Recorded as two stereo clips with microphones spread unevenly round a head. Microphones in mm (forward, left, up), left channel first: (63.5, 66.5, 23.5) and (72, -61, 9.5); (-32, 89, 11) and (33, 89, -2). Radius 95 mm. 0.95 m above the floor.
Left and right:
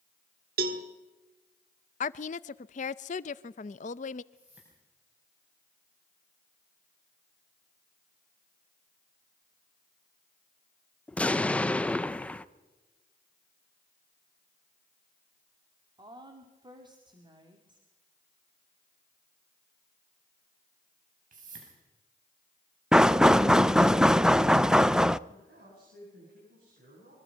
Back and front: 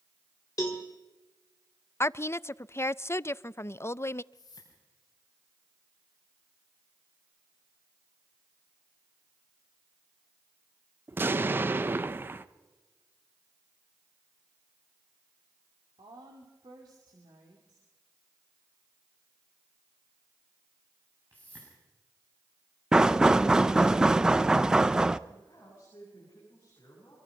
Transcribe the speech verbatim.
Our peanuts are prepared so different from the old way made. On first tonight. How safe and people scare them off.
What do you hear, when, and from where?
0.6 s a cowbell: 115° right, 1.5 m
2.0 s a woman speaking: 125° left, 0.5 m
4.3 s a whoosh: 170° right, 5.5 m
11.1 s an explosion: 10° left, 0.9 m
16.0 s a woman speaking: 35° right, 2.5 m
21.3 s a whoosh: 75° right, 7 m
22.9 s knocking: 25° right, 0.5 m
25.3 s a man speaking: 110° right, 9.5 m